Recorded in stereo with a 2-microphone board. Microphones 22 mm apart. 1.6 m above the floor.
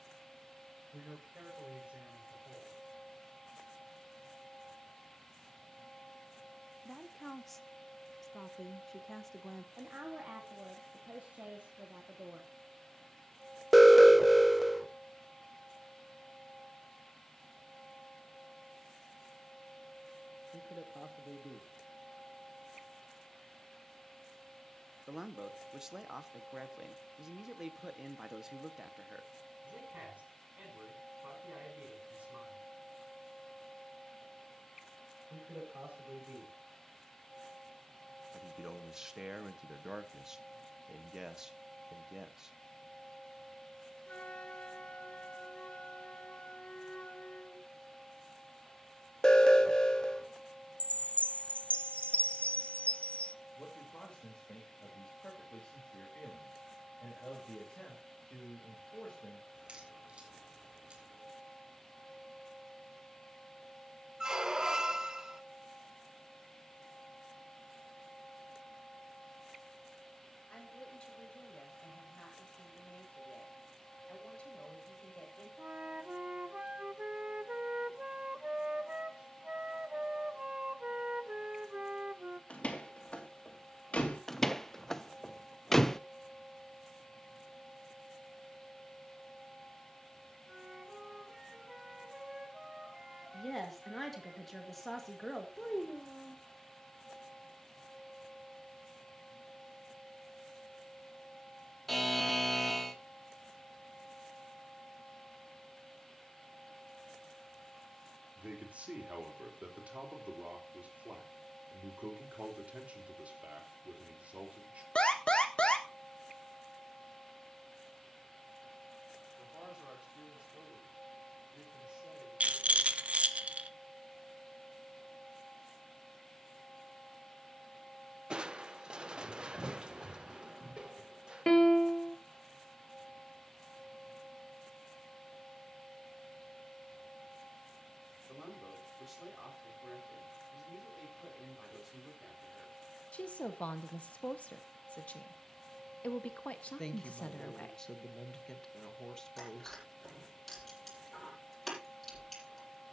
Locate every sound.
0.9 s a man speaking: 60° right (ahead or behind), 5.5 m
6.8 s a woman speaking: 10° left (ahead or behind), 1.1 m
9.8 s a woman speaking: 85° right, 1.8 m
13.7 s an alarm: centre (ahead or behind), 0.6 m
20.5 s a man speaking: 30° left (ahead or behind), 1.4 m
25.1 s a man speaking: 25° right (ahead or behind), 1.5 m
29.6 s a man speaking: 90° right, 8.5 m
35.3 s a man speaking: 80° right, 6 m
38.3 s a man speaking: 20° right (ahead or behind), 1.3 m
44.1 s a flute: 55° left (ahead or behind), 1.2 m
49.2 s an alarm: 35° left (ahead or behind), 1.3 m
50.8 s a chime: 70° left (ahead or behind), 0.5 m
53.6 s a man speaking: 40° left (ahead or behind), 3.5 m
59.5 s a crack: 50° right (ahead or behind), 3.5 m
64.2 s a squeak: 25° right (ahead or behind), 0.6 m
70.5 s a woman speaking: 50° left (ahead or behind), 6.5 m
75.6 s a flute: 50° right (ahead or behind), 0.8 m
82.5 s a door slam: 65° left (ahead or behind), 2 m
84.3 s a door slam: 20° left (ahead or behind), 0.7 m
90.5 s a flute: 20° right (ahead or behind), 5.5 m
93.3 s a woman speaking: 5° left (ahead or behind), 1.9 m
95.6 s a child speaking: 10° left (ahead or behind), 1.3 m
101.9 s a buzzer: 5° left (ahead or behind), 1.3 m
108.4 s a man speaking: 80° right, 3.5 m
115.0 s an alarm: 50° left (ahead or behind), 1.7 m
119.4 s a man speaking: 45° right (ahead or behind), 6 m
122.4 s a rattle: 65° right (ahead or behind), 0.8 m
128.3 s crushing: 40° right (ahead or behind), 0.5 m
131.5 s a piano: 25° left (ahead or behind), 0.6 m
138.3 s a man speaking: 5° right (ahead or behind), 5 m
143.1 s a woman speaking: 75° left (ahead or behind), 1.5 m
146.8 s a woman speaking: 25° left (ahead or behind), 1.3 m
149.4 s crushing: 10° left (ahead or behind), 8.5 m